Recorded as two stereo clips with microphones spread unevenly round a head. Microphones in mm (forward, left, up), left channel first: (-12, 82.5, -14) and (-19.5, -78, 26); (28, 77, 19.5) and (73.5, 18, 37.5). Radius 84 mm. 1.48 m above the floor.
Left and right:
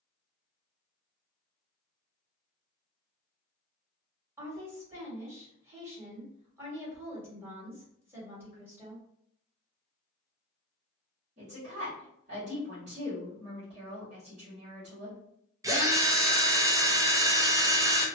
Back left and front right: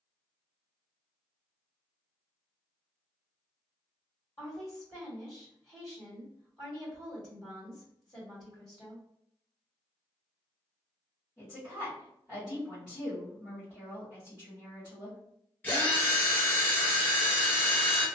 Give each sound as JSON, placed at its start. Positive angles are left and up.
{"t": 4.4, "sound": "a woman speaking", "azimuth_deg": -170, "distance_m": 1.8}
{"t": 11.4, "sound": "a woman speaking", "azimuth_deg": -140, "distance_m": 1.5}
{"t": 15.6, "sound": "a drill", "azimuth_deg": -170, "distance_m": 0.6}